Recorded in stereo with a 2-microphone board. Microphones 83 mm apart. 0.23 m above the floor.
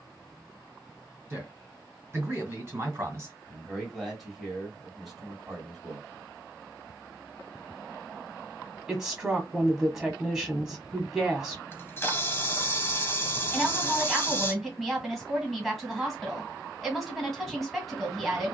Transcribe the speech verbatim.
There. Agreeably to my promise. I'm very glad to hear of Mister McCartney's will. It struck one of the technicians, who gasped. An alcoholic apple woman picked me up and escorted me back to the hospital. It must have been a touching spectacle, he added,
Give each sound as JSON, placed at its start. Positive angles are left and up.
{"t": 1.3, "sound": "a man speaking", "side_deg": -30, "distance_m": 1.7}
{"t": 3.5, "sound": "a man speaking", "side_deg": 0, "distance_m": 1.7}
{"t": 8.9, "sound": "a woman speaking", "side_deg": -5, "distance_m": 1.2}
{"t": 11.7, "sound": "a camera shutter", "side_deg": 30, "distance_m": 0.7}
{"t": 13.5, "sound": "a woman speaking", "side_deg": 0, "distance_m": 1.6}